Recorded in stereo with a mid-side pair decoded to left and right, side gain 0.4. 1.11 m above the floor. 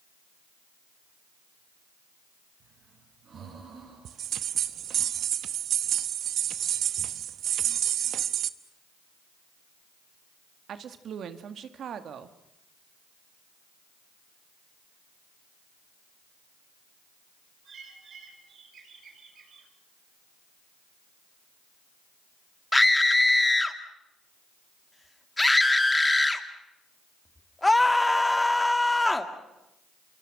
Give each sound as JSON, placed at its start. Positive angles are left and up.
{"t": 2.6, "sound": "breathing", "azimuth_deg": -65, "distance_m": 10.0}
{"t": 4.0, "sound": "a bell", "azimuth_deg": -70, "distance_m": 0.8}
{"t": 10.7, "sound": "a woman speaking", "azimuth_deg": -65, "distance_m": 2.0}
{"t": 17.6, "sound": "a bird", "azimuth_deg": -65, "distance_m": 7.0}
{"t": 22.7, "sound": "a scream", "azimuth_deg": 15, "distance_m": 2.0}